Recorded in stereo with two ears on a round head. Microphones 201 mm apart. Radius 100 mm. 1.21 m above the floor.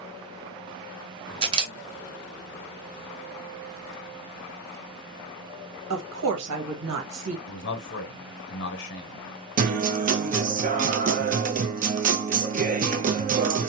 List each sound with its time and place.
1.4 s a camera shutter: 20° right (ahead or behind), 0.8 m
5.9 s a woman speaking: 85° right, 1.2 m
7.5 s a man speaking: 55° left (ahead or behind), 0.8 m
9.6 s a guitar: 35° right (ahead or behind), 0.6 m